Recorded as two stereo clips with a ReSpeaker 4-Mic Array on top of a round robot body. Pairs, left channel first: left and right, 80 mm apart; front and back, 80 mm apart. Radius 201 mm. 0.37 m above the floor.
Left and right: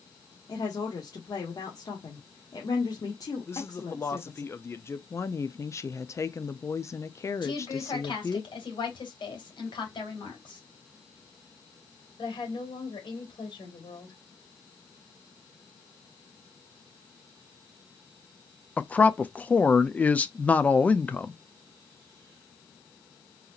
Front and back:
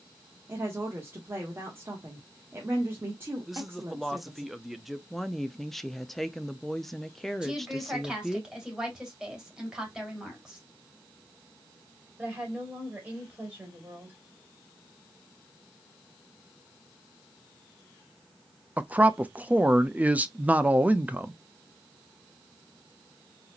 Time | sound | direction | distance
0.5 | a woman speaking | 120° left | 1.4 m
3.5 | a man speaking | 90° left | 0.9 m
5.1 | a woman speaking | 85° left | 0.8 m
7.4 | a woman speaking | 100° left | 3 m
12.2 | a woman speaking | 105° left | 2.5 m
18.8 | a man speaking | 135° left | 0.8 m